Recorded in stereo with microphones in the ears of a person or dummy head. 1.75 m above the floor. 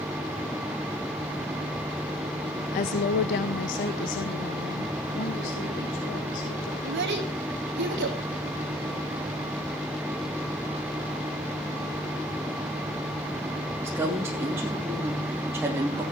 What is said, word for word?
As lower down my sight descended on them, almost near the trunks. Ready? Here we go. It's going to Egypt, which had been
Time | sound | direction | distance
2.7 | a woman speaking | 30° left (ahead or behind) | 0.7 m
6.8 | a child speaking | 60° right (ahead or behind) | 2.5 m
13.8 | a woman speaking | 15° right (ahead or behind) | 3 m